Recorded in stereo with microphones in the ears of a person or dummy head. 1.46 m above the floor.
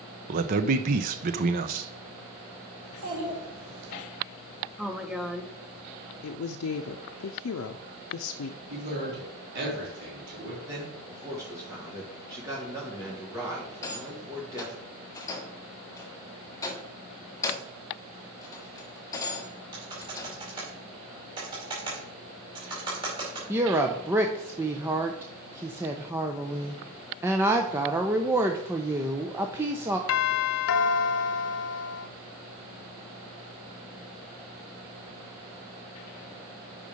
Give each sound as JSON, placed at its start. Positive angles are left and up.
{"t": 0.3, "sound": "a man speaking", "side_deg": -40, "distance_m": 0.6}
{"t": 2.8, "sound": "a child speaking", "side_deg": -85, "distance_m": 4.0}
{"t": 4.8, "sound": "a woman speaking", "side_deg": -5, "distance_m": 0.7}
{"t": 6.2, "sound": "a woman speaking", "side_deg": 75, "distance_m": 0.6}
{"t": 8.7, "sound": "a man speaking", "side_deg": -65, "distance_m": 3.5}
{"t": 10.7, "sound": "a man speaking", "side_deg": -15, "distance_m": 1.7}
{"t": 13.8, "sound": "a rattle", "side_deg": 20, "distance_m": 1.1}
{"t": 19.7, "sound": "typing on a keyboard", "side_deg": -25, "distance_m": 5.0}
{"t": 23.5, "sound": "a woman speaking", "side_deg": -10, "distance_m": 0.7}
{"t": 30.1, "sound": "a doorbell", "side_deg": 70, "distance_m": 0.6}